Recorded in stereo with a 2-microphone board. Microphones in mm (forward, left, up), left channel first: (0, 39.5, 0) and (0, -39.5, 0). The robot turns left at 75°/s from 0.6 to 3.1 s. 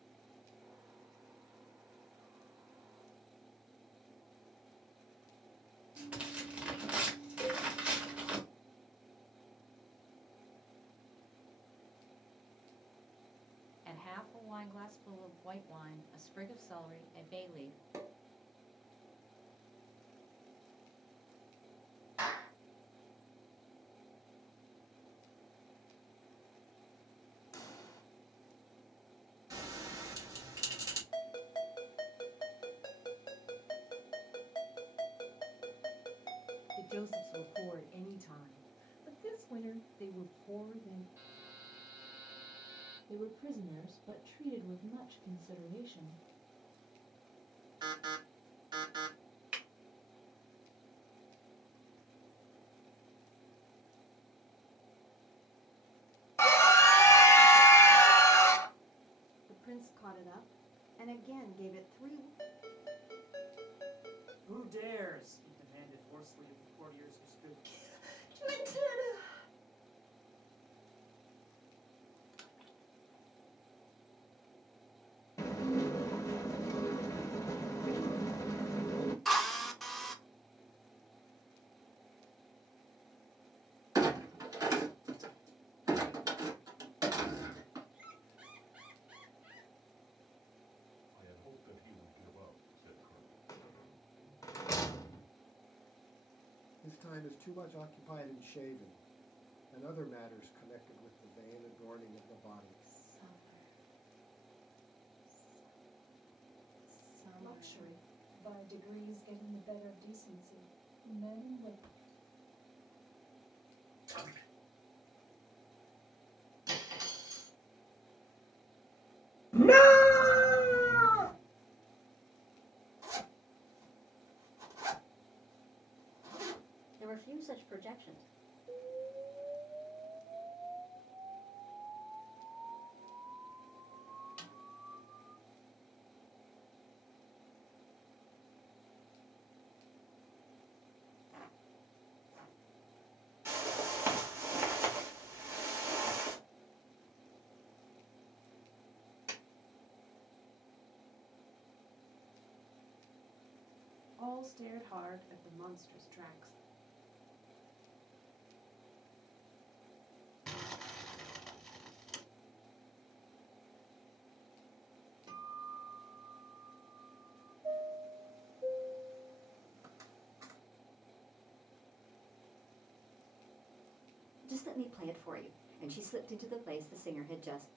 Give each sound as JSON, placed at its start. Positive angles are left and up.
{"t": 6.0, "sound": "tearing paper", "side_deg": -15, "distance_m": 1.0}
{"t": 7.4, "sound": "a cowbell", "side_deg": -20, "distance_m": 1.5}
{"t": 13.8, "sound": "a woman speaking", "side_deg": 5, "distance_m": 0.7}
{"t": 17.9, "sound": "a pop", "side_deg": -40, "distance_m": 0.6}
{"t": 22.2, "sound": "a clap", "side_deg": -25, "distance_m": 1.6}
{"t": 27.5, "sound": "a pop", "side_deg": 45, "distance_m": 0.6}
{"t": 29.5, "sound": "a bell", "side_deg": -50, "distance_m": 1.5}
{"t": 31.1, "sound": "a ringtone", "side_deg": 60, "distance_m": 0.6}
{"t": 36.8, "sound": "a woman speaking", "side_deg": 25, "distance_m": 0.9}
{"t": 41.2, "sound": "a buzzer", "side_deg": -35, "distance_m": 1.6}
{"t": 43.1, "sound": "a woman speaking", "side_deg": -50, "distance_m": 1.6}
{"t": 47.8, "sound": "an alarm", "side_deg": -65, "distance_m": 1.3}
{"t": 49.5, "sound": "breaking glass", "side_deg": -15, "distance_m": 1.2}
{"t": 56.4, "sound": "a scream", "side_deg": 35, "distance_m": 0.7}
{"t": 59.5, "sound": "a woman speaking", "side_deg": 15, "distance_m": 0.5}
{"t": 62.4, "sound": "a ringtone", "side_deg": 35, "distance_m": 0.8}
{"t": 64.5, "sound": "a man speaking", "side_deg": -45, "distance_m": 1.6}
{"t": 67.6, "sound": "a sneeze", "side_deg": -45, "distance_m": 2.0}
{"t": 72.3, "sound": "a splash", "side_deg": 0, "distance_m": 0.8}
{"t": 75.4, "sound": "dishes clattering", "side_deg": 40, "distance_m": 0.6}
{"t": 79.2, "sound": "a drill", "side_deg": 5, "distance_m": 0.5}
{"t": 84.0, "sound": "a clunk", "side_deg": -50, "distance_m": 1.3}
{"t": 87.9, "sound": "a squeak", "side_deg": -15, "distance_m": 0.8}
{"t": 91.1, "sound": "a man speaking", "side_deg": -50, "distance_m": 1.9}
{"t": 93.5, "sound": "a rattle", "side_deg": 45, "distance_m": 0.5}
{"t": 96.8, "sound": "a man speaking", "side_deg": 25, "distance_m": 0.7}
{"t": 102.8, "sound": "whispering", "side_deg": -65, "distance_m": 1.1}
{"t": 107.4, "sound": "a woman speaking", "side_deg": -45, "distance_m": 1.8}
{"t": 111.8, "sound": "a splash", "side_deg": -50, "distance_m": 1.8}
{"t": 116.7, "sound": "cutlery clinking", "side_deg": -55, "distance_m": 0.9}
{"t": 119.5, "sound": "a scream", "side_deg": 30, "distance_m": 0.6}
{"t": 123.0, "sound": "a zipper", "side_deg": -45, "distance_m": 1.7}
{"t": 127.0, "sound": "a woman speaking", "side_deg": -35, "distance_m": 1.2}
{"t": 128.7, "sound": "an explosion", "side_deg": -20, "distance_m": 0.6}
{"t": 134.4, "sound": "a snare drum", "side_deg": 20, "distance_m": 1.4}
{"t": 141.3, "sound": "footsteps", "side_deg": -10, "distance_m": 0.8}
{"t": 143.4, "sound": "a whoosh", "side_deg": -30, "distance_m": 1.0}
{"t": 149.3, "sound": "a clap", "side_deg": -40, "distance_m": 1.6}
{"t": 154.2, "sound": "a woman speaking", "side_deg": -55, "distance_m": 0.9}
{"t": 160.5, "sound": "crumpling", "side_deg": 5, "distance_m": 0.7}
{"t": 165.3, "sound": "a guitar", "side_deg": -65, "distance_m": 0.8}
{"t": 167.6, "sound": "a chime", "side_deg": -45, "distance_m": 0.7}
{"t": 174.4, "sound": "a woman speaking", "side_deg": -25, "distance_m": 1.1}